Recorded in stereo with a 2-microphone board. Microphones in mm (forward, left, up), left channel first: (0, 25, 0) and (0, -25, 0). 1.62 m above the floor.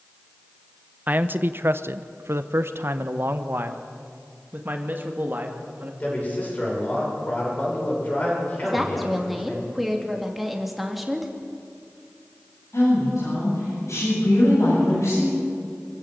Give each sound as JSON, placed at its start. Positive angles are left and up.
{"t": 1.1, "sound": "a man speaking", "side_deg": -35, "distance_m": 0.8}
{"t": 6.0, "sound": "a man speaking", "side_deg": 30, "distance_m": 7.5}
{"t": 8.6, "sound": "a woman speaking", "side_deg": 0, "distance_m": 2.5}
{"t": 12.7, "sound": "a woman speaking", "side_deg": 80, "distance_m": 8.5}